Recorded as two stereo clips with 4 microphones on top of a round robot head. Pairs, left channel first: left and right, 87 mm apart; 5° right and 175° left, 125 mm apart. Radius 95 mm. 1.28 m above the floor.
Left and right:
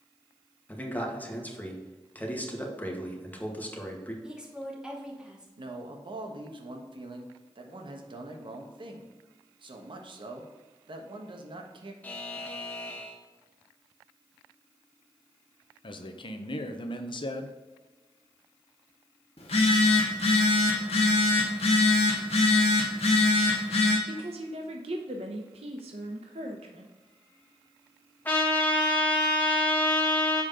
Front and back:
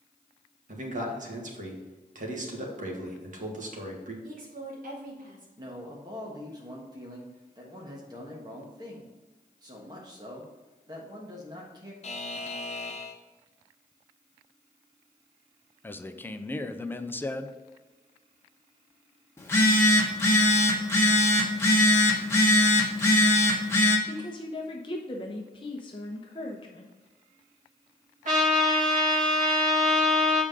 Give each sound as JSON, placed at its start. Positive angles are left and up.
{"t": 0.7, "sound": "a man speaking", "azimuth_deg": 160, "distance_m": 2.0}
{"t": 4.2, "sound": "a woman speaking", "azimuth_deg": -170, "distance_m": 2.5}
{"t": 5.6, "sound": "a man speaking", "azimuth_deg": -120, "distance_m": 1.3}
{"t": 12.0, "sound": "a buzzer", "azimuth_deg": 15, "distance_m": 1.0}
{"t": 15.8, "sound": "a man speaking", "azimuth_deg": 70, "distance_m": 0.7}
{"t": 19.4, "sound": "a phone buzzing", "azimuth_deg": 65, "distance_m": 1.2}
{"t": 24.1, "sound": "a woman speaking", "azimuth_deg": -65, "distance_m": 0.8}
{"t": 28.2, "sound": "a trumpet", "azimuth_deg": 160, "distance_m": 2.0}